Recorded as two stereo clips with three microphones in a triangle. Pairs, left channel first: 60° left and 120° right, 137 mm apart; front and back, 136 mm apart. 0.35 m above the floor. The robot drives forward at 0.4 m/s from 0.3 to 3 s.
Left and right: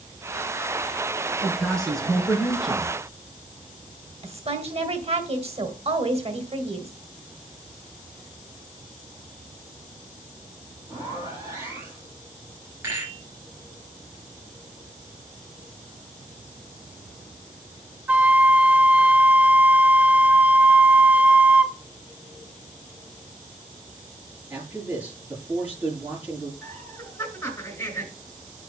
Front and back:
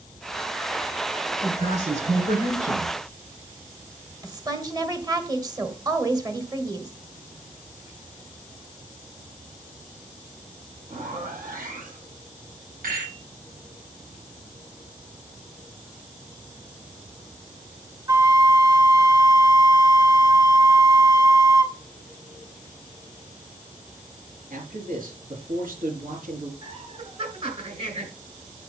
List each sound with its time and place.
1.4 s a man speaking: 145° left, 4.5 m; by 2.9 s 150° left, 5 m
4.2 s a woman speaking: 130° right, 1.8 m
10.9 s a zipper: 165° left, 7.5 m
12.8 s a rattle: 170° left, 7 m
18.1 s a flute: 175° left, 1.0 m
24.5 s a man speaking: 165° left, 5.5 m
26.6 s laughter: 135° left, 5.5 m